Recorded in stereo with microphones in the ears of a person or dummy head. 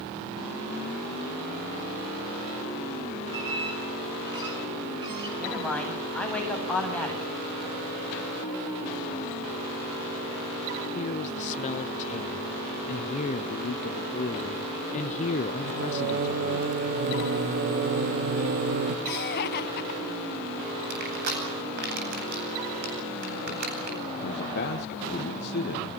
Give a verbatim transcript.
Never mind, I wake up automatic. Here is the smell of terror, and here the reek of cruelty, and here unprecedented love. There's a basket for you to sit in.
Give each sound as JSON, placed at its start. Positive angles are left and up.
{"t": 3.3, "sound": "a squeak", "side_deg": -30, "distance_m": 7.0}
{"t": 5.4, "sound": "a man speaking", "side_deg": 5, "distance_m": 10.0}
{"t": 10.9, "sound": "a man speaking", "side_deg": 40, "distance_m": 0.8}
{"t": 15.7, "sound": "singing", "side_deg": -50, "distance_m": 1.3}
{"t": 19.1, "sound": "laughter", "side_deg": 60, "distance_m": 1.4}
{"t": 20.9, "sound": "crushing", "side_deg": -60, "distance_m": 9.0}
{"t": 24.2, "sound": "a man speaking", "side_deg": 50, "distance_m": 1.4}